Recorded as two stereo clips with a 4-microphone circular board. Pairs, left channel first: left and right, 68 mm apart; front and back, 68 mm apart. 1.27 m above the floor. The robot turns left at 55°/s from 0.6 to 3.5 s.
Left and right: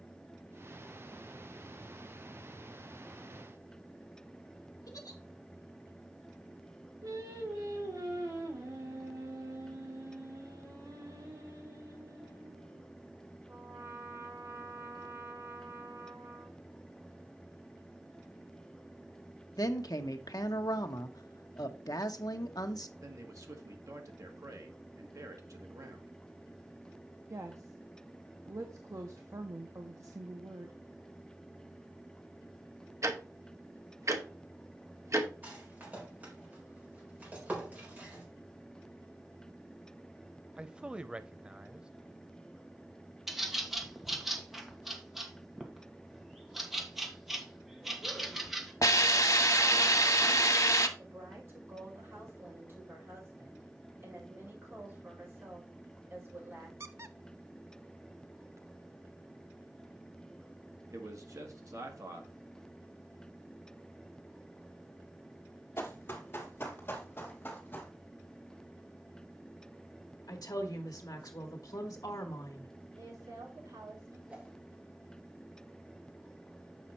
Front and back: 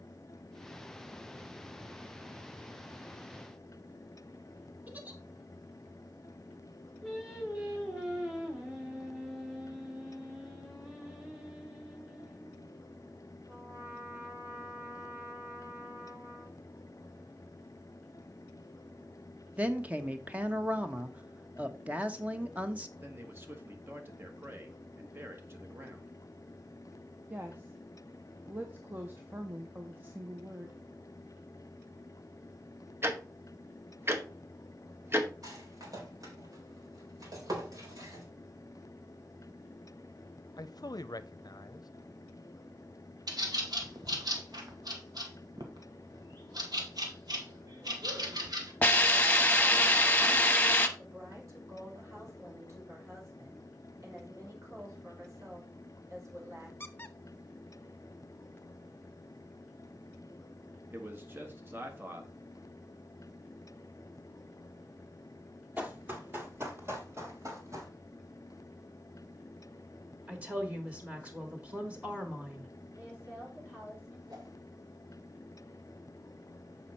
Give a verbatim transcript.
Then came a panorama of dazzling uns- Then they would swiftly dart at their prey and bear it to the ground. Yes. Lips closed firmly over the single word. I fully recognize. The bride took all the house linen to her husband, and as many clothes for herself as would last. It was just as I thought. I tell you, Miss Maxwell, the plums are mine. They have sailed the palace.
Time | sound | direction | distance
4.9 | a giggle | 115° left | 1.3 m
7.0 | singing | 100° right | 2.5 m
13.5 | a trumpet | 125° right | 4 m
19.6 | a woman speaking | 110° left | 0.9 m
23.0 | a man speaking | 125° right | 1.6 m
27.3 | a woman speaking | 125° right | 0.8 m
33.0 | ticking | 130° right | 1.1 m
35.4 | a rattle | 155° right | 4 m
40.6 | a man speaking | 15° right | 0.5 m
43.3 | a bird | 175° right | 1.7 m
48.8 | a hiss | 65° left | 1.0 m
51.0 | a woman speaking | 140° right | 4.5 m
56.8 | a squeak | 55° right | 0.6 m
60.9 | a man speaking | 125° right | 1.5 m
65.8 | running footsteps | 125° left | 1.7 m
70.3 | a woman speaking | 115° left | 1.4 m
73.0 | a woman speaking | 115° right | 4.5 m
74.3 | a whoosh | 160° right | 2 m